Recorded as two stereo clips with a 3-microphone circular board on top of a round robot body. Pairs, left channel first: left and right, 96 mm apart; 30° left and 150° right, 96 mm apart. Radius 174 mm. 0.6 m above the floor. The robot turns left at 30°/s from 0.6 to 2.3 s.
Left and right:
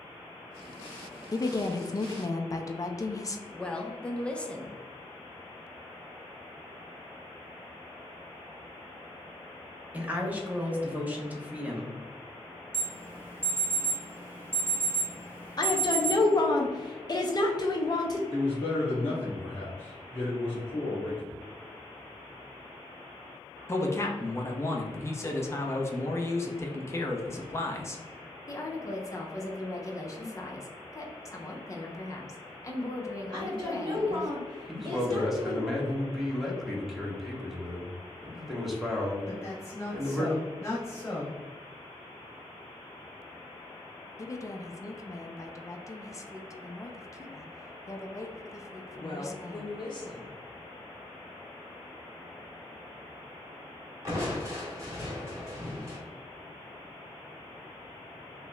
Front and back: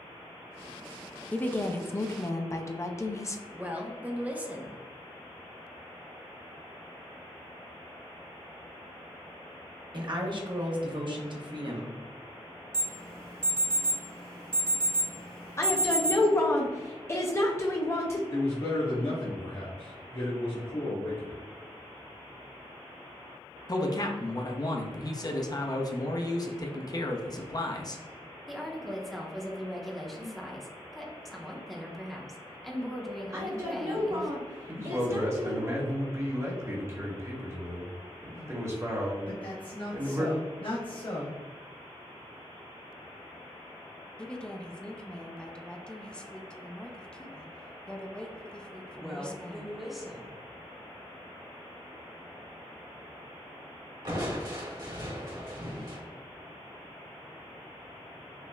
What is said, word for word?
He began his new command by directing his... Well, then listen. An Irish girl's devotion to freedom. I have done no wrong. It is not doing wrong to... It was better than nothing, perhaps. Yet it was a poor awakening. Told the captain what I wanted, and he said as how I was more use at taking care of the supplies. The article itself was of the regulation size, cut somewhat thinner perhaps, and bordering on... I have done no wrong. He was well dressed and a man who would be likely to carry papers with him. Nothing was found. But that's not so. Not so. He began his new command by directing his fleet to the north of Cuba, there to wait for the fleet from well, Spain. Well, then listen.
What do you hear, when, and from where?
1.3 s a woman speaking: 95° left, 0.6 m; by 3.4 s 65° left, 0.6 m
3.5 s a woman speaking: 155° left, 0.8 m
9.9 s a woman speaking: 160° right, 1.1 m
12.7 s an alarm: 150° right, 1.8 m
15.6 s a woman speaking: 80° left, 0.6 m
18.3 s a man speaking: 25° left, 1.6 m
23.7 s a man speaking: 45° left, 0.8 m
28.5 s a woman speaking: 120° left, 0.9 m
33.3 s a woman speaking: 105° right, 1.6 m
34.7 s a man speaking: 175° right, 1.2 m
39.3 s a man speaking: 35° left, 1.0 m
44.2 s a woman speaking: 105° left, 0.6 m
48.9 s a woman speaking: 125° left, 0.8 m
54.0 s crushing: 135° right, 1.7 m